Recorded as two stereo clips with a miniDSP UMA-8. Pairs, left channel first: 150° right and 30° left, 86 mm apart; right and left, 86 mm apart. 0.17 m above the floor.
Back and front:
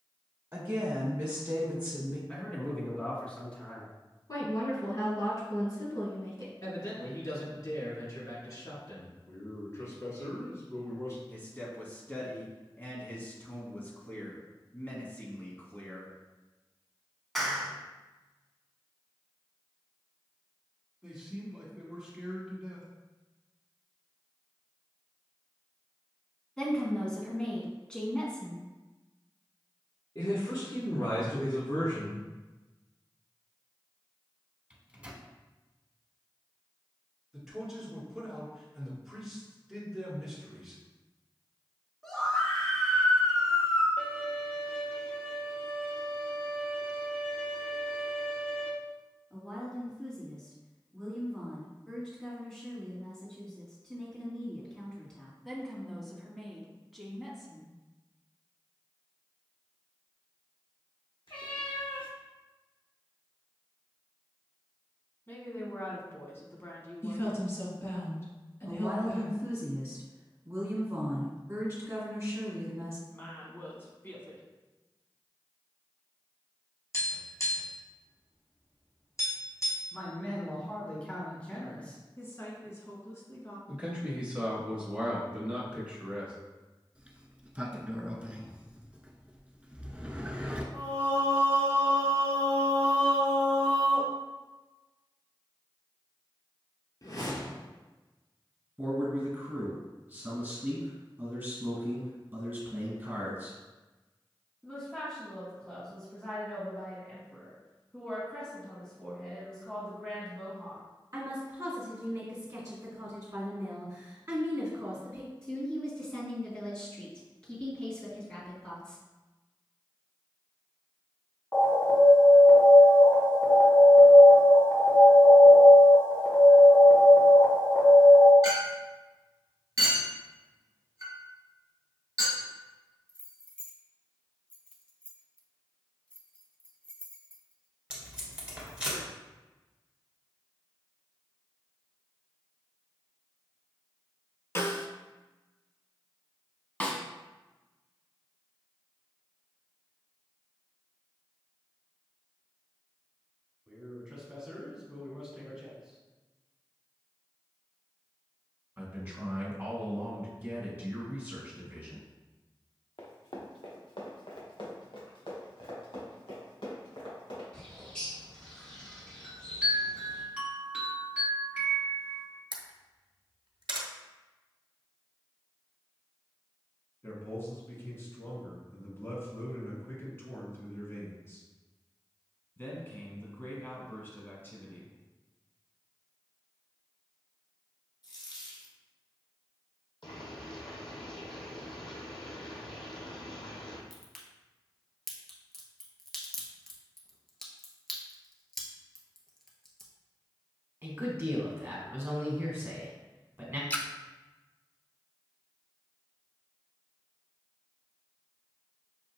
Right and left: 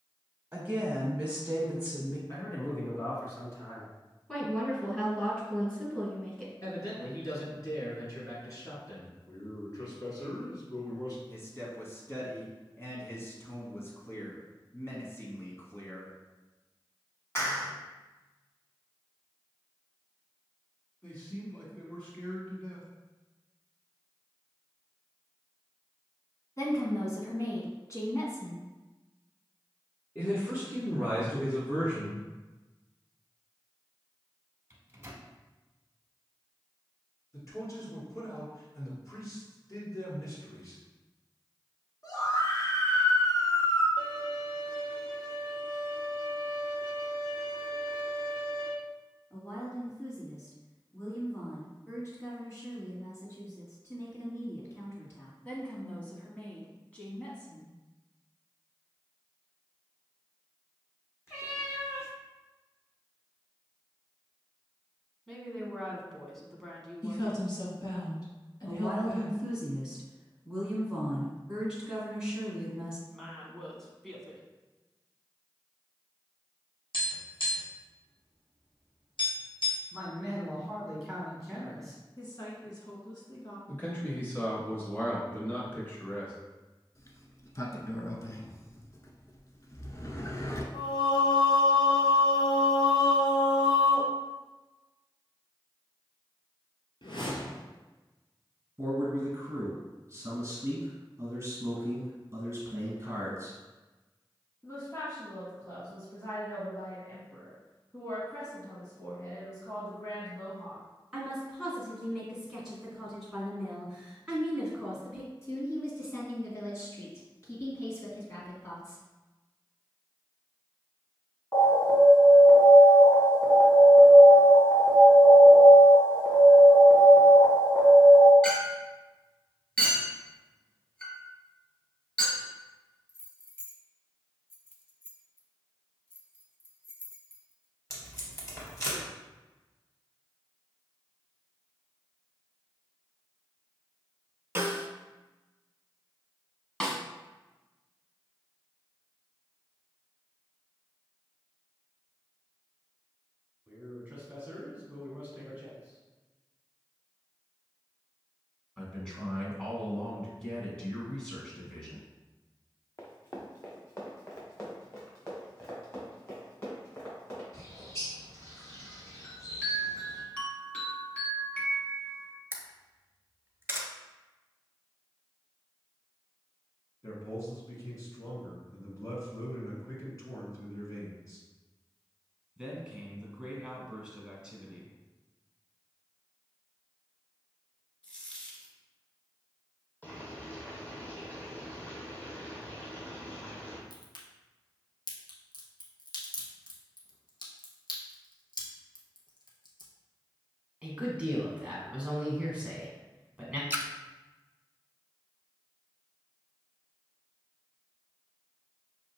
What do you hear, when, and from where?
0.5 s a woman speaking: 30° left, 1.2 m
2.3 s a man speaking: 80° right, 1.7 m
4.3 s a woman speaking: 165° right, 1.9 m
6.6 s a man speaking: 120° right, 2.0 m
9.3 s a man speaking: 110° right, 1.6 m
11.3 s a man speaking: 105° right, 1.2 m
17.4 s a clap: 60° right, 1.4 m
21.0 s a man speaking: 40° right, 1.6 m
26.6 s a woman speaking: 75° right, 1.3 m
30.1 s a man speaking: 130° right, 2.0 m
34.7 s a microwave: 85° left, 0.9 m
37.3 s a man speaking: 55° right, 1.8 m
42.0 s a scream: 65° right, 1.7 m
44.0 s a violin: 75° right, 1.3 m
49.3 s a woman speaking: 70° right, 2.0 m
55.5 s a woman speaking: 55° right, 1.1 m
61.3 s a cat meowing: 150° right, 1.4 m
65.3 s a woman speaking: 175° right, 1.1 m
67.0 s a woman speaking: 105° right, 1.8 m
68.7 s a woman speaking: 10° left, 1.5 m
73.1 s a woman speaking: 170° right, 1.1 m
76.9 s tapping: 95° right, 1.7 m
79.9 s a man speaking: straight behind, 1.1 m
82.2 s a woman speaking: 105° right, 1.6 m
83.7 s a man speaking: 40° right, 1.6 m
87.0 s a sliding door: 45° right, 0.6 m
90.7 s singing: 80° right, 0.9 m
97.0 s a whoosh: 105° right, 0.9 m
98.8 s a man speaking: 75° left, 1.8 m
104.6 s a woman speaking: 80° right, 1.5 m
111.1 s a woman speaking: straight ahead, 1.6 m
115.4 s a woman speaking: 85° right, 1.8 m
121.5 s an alarm: 115° right, 1.8 m
128.4 s a clink: 20° right, 1.5 m
133.1 s keys jangling: 100° right, 0.7 m
137.9 s tape being pulled: 45° right, 1.9 m
144.6 s a snare drum: 150° left, 0.5 m
146.8 s a snare drum: 150° right, 0.8 m
153.7 s a man speaking: 95° left, 1.4 m
158.8 s a man speaking: 20° right, 1.7 m
163.0 s running footsteps: 145° right, 1.0 m; by 167.4 s 150° right, 4.5 m
167.5 s a bird: 80° right, 2.0 m
169.2 s a chime: 30° right, 1.5 m
172.5 s a camera shutter: 30° left, 0.8 m
177.0 s a man speaking: 105° right, 1.4 m
182.6 s a man speaking: 165° left, 1.2 m
188.0 s a dropped coin: 170° right, 1.0 m
190.0 s boiling: 160° right, 1.2 m
193.9 s a crack: 65° right, 1.0 m
200.8 s a man speaking: 30° left, 1.3 m
203.7 s a splash: 145° left, 0.5 m